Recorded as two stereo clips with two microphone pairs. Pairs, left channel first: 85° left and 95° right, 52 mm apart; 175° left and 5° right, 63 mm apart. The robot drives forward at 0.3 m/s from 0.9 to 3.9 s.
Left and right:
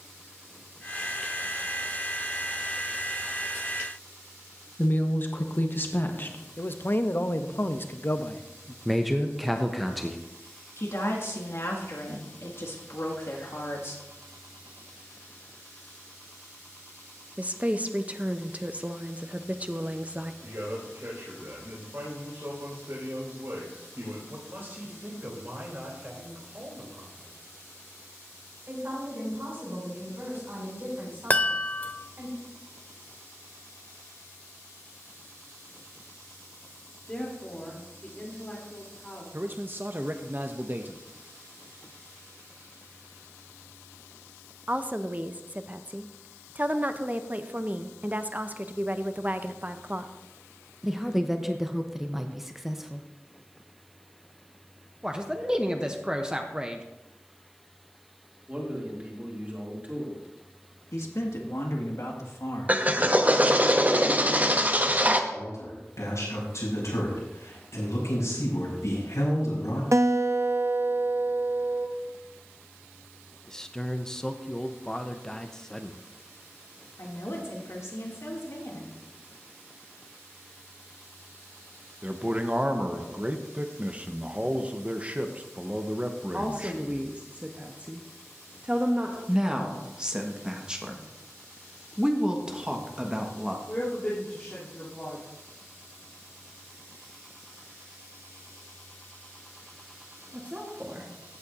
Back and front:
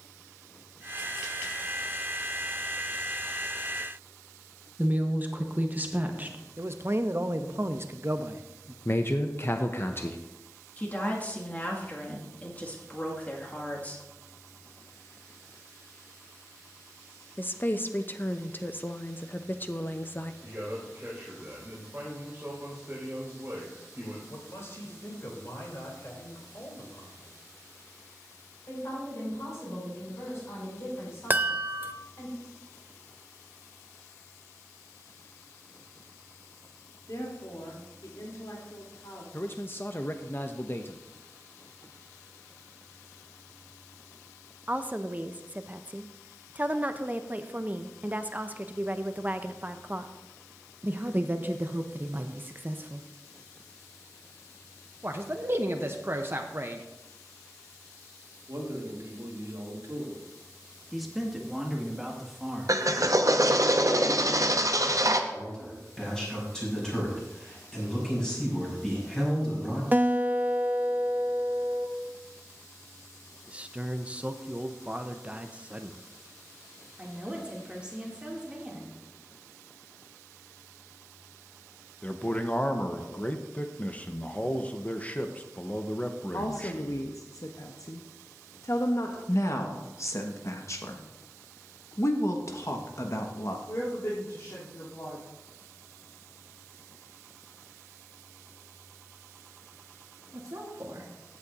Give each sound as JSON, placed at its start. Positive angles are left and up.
{"t": 4.8, "sound": "a woman speaking", "azimuth_deg": 50, "distance_m": 0.9}
{"t": 6.6, "sound": "a man speaking", "azimuth_deg": 40, "distance_m": 0.7}
{"t": 8.8, "sound": "a man speaking", "azimuth_deg": 175, "distance_m": 0.7}
{"t": 10.8, "sound": "a woman speaking", "azimuth_deg": 110, "distance_m": 1.9}
{"t": 17.4, "sound": "a woman speaking", "azimuth_deg": -140, "distance_m": 0.6}
{"t": 20.4, "sound": "a man speaking", "azimuth_deg": -70, "distance_m": 4.0}
{"t": 24.3, "sound": "a man speaking", "azimuth_deg": -140, "distance_m": 3.0}
{"t": 28.7, "sound": "a woman speaking", "azimuth_deg": -140, "distance_m": 6.0}
{"t": 31.3, "sound": "a chime", "azimuth_deg": 40, "distance_m": 0.8}
{"t": 37.1, "sound": "a woman speaking", "azimuth_deg": 155, "distance_m": 3.0}
{"t": 39.3, "sound": "a man speaking", "azimuth_deg": -135, "distance_m": 0.6}
{"t": 44.7, "sound": "a woman speaking", "azimuth_deg": -55, "distance_m": 0.6}
{"t": 50.8, "sound": "a woman speaking", "azimuth_deg": -15, "distance_m": 0.7}
{"t": 55.0, "sound": "a man speaking", "azimuth_deg": -25, "distance_m": 0.7}
{"t": 58.5, "sound": "a man speaking", "azimuth_deg": -35, "distance_m": 2.5}
{"t": 60.9, "sound": "a man speaking", "azimuth_deg": 85, "distance_m": 1.7}
{"t": 62.7, "sound": "a drill", "azimuth_deg": -35, "distance_m": 0.7}
{"t": 65.3, "sound": "a man speaking", "azimuth_deg": 95, "distance_m": 5.5}
{"t": 69.9, "sound": "a guitar", "azimuth_deg": -65, "distance_m": 0.6}
{"t": 73.5, "sound": "a man speaking", "azimuth_deg": 25, "distance_m": 0.7}
{"t": 77.0, "sound": "a woman speaking", "azimuth_deg": 70, "distance_m": 2.5}
{"t": 82.0, "sound": "a man speaking", "azimuth_deg": -135, "distance_m": 0.8}
{"t": 86.3, "sound": "a woman speaking", "azimuth_deg": -155, "distance_m": 0.8}
{"t": 89.3, "sound": "a woman speaking", "azimuth_deg": -165, "distance_m": 1.2}
{"t": 93.7, "sound": "a woman speaking", "azimuth_deg": 145, "distance_m": 3.0}
{"t": 100.3, "sound": "a woman speaking", "azimuth_deg": -30, "distance_m": 1.3}